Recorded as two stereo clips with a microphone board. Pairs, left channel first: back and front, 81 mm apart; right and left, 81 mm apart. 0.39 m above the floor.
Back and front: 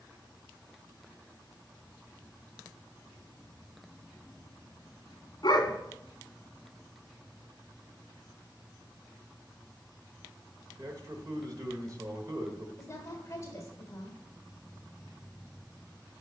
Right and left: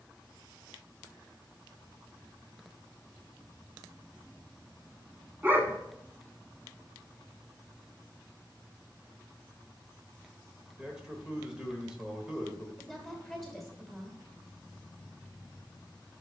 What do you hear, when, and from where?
5.4 s a dog barking: 155° left, 1.1 m
10.8 s a man speaking: 10° left, 1.2 m
12.8 s a woman speaking: 175° right, 1.5 m